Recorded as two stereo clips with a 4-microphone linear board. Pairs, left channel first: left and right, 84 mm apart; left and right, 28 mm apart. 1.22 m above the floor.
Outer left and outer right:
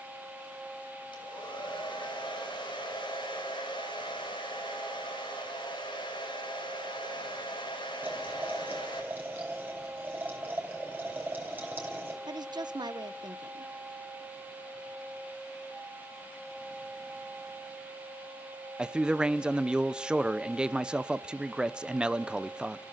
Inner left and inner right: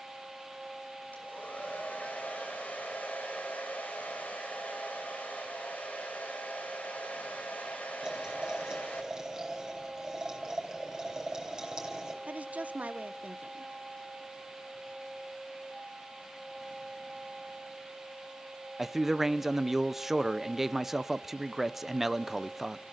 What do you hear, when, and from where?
1.1 s a hair dryer: 70° left (ahead or behind), 3.5 m
8.0 s boiling: 20° right (ahead or behind), 3.5 m
12.2 s a woman speaking: 60° right (ahead or behind), 0.8 m
18.8 s a man speaking: 10° right (ahead or behind), 0.6 m